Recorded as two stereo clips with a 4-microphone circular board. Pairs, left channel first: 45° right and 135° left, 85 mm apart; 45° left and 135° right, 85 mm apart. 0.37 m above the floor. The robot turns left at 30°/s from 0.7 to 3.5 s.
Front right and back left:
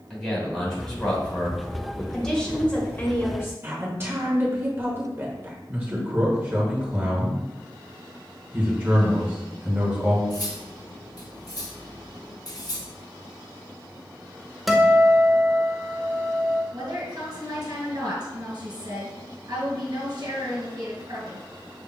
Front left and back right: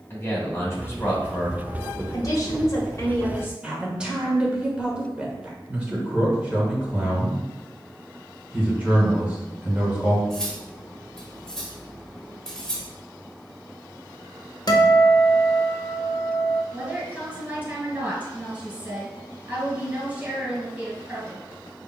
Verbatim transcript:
Again, lunch was brought for the conditions of any of us haven't time to be a public benefactor. Mister Crook shall be clowned. He's a journalist and knows all. Whether it comes to my time or not, Melchie said, I will be no sharer in the fate of Carver.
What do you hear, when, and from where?
0.1 s a man speaking: 35° left, 1.4 m; by 2.0 s 5° right, 1.4 m
2.1 s a woman speaking: 40° left, 1.2 m; by 3.5 s straight ahead, 1.2 m
3.6 s a woman speaking: 160° left, 1.2 m
5.7 s a man speaking: straight behind, 1.5 m
10.3 s cutlery clinking: 35° right, 0.8 m
14.7 s a guitar: 50° left, 0.7 m
16.7 s a woman speaking: 155° left, 1.8 m